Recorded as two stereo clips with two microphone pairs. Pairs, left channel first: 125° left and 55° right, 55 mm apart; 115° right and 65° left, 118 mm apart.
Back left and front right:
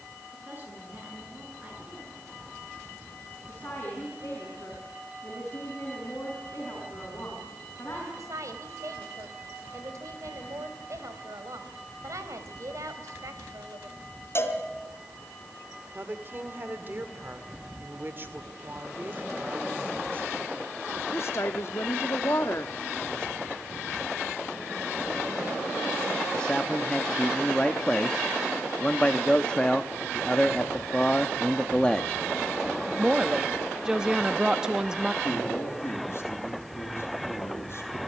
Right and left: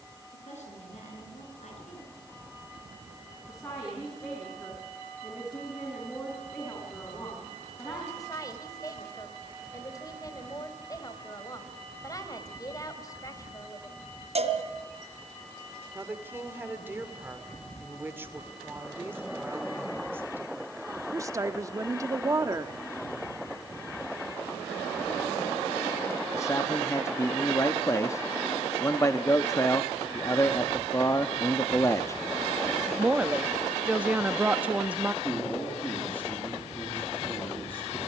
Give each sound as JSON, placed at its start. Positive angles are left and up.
{"t": 0.3, "sound": "a woman speaking", "azimuth_deg": -110, "distance_m": 9.0}
{"t": 3.5, "sound": "a woman speaking", "azimuth_deg": 175, "distance_m": 6.5}
{"t": 8.2, "sound": "a woman speaking", "azimuth_deg": -60, "distance_m": 3.0}
{"t": 14.3, "sound": "a cowbell", "azimuth_deg": 85, "distance_m": 2.5}
{"t": 15.9, "sound": "a woman speaking", "azimuth_deg": -10, "distance_m": 2.0}
{"t": 21.1, "sound": "a woman speaking", "azimuth_deg": 120, "distance_m": 1.3}
{"t": 26.3, "sound": "a man speaking", "azimuth_deg": -165, "distance_m": 0.9}
{"t": 33.0, "sound": "a woman speaking", "azimuth_deg": 0, "distance_m": 0.6}
{"t": 35.2, "sound": "a man speaking", "azimuth_deg": 170, "distance_m": 7.0}